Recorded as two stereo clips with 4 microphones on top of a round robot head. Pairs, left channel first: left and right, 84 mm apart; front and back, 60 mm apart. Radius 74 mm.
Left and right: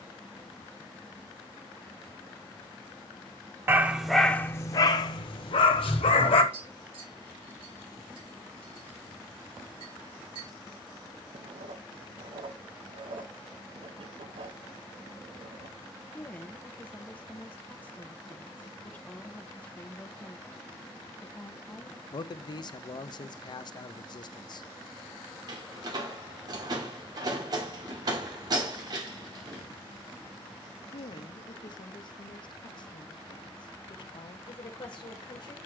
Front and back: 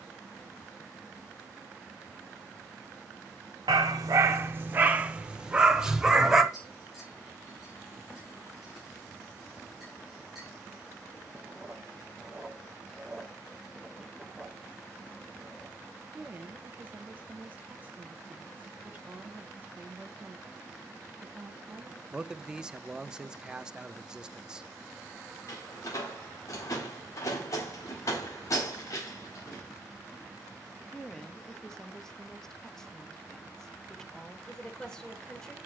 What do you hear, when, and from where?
3.7 s a dog barking: 150° right, 0.6 m; by 6.4 s 100° left, 1.3 m
6.5 s tapping: 90° right, 4.5 m
11.3 s writing: 95° right, 0.9 m
16.1 s a woman speaking: 145° left, 0.9 m
22.1 s a man speaking: 105° left, 0.6 m
25.5 s a door slam: 45° right, 1.7 m
30.9 s a woman speaking: 80° left, 1.0 m
34.5 s a woman speaking: 70° left, 1.5 m